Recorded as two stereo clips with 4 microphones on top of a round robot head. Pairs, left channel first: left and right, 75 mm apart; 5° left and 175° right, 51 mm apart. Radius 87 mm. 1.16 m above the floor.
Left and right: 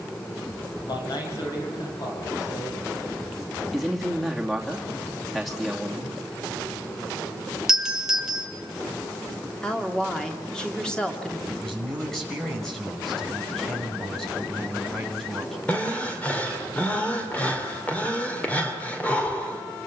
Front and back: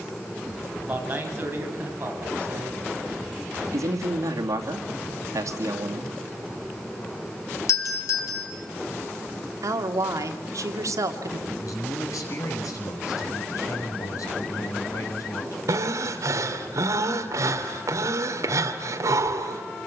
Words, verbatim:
About nine thirty or ten o'clock. Is anything the matter, Martha? Asked the young woman. How or why, she herself could have used new experience to most to make the cannonballs for doing the right thing.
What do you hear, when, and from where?
0.8 s a man speaking: 130° left, 7.5 m; by 2.8 s 140° left, 9 m
3.7 s a man speaking: straight behind, 3 m
7.7 s a doorbell: 5° right, 5.5 m
9.6 s a woman speaking: 170° left, 2.5 m
11.5 s a man speaking: 5° left, 5.5 m
15.7 s breathing: 165° left, 2.5 m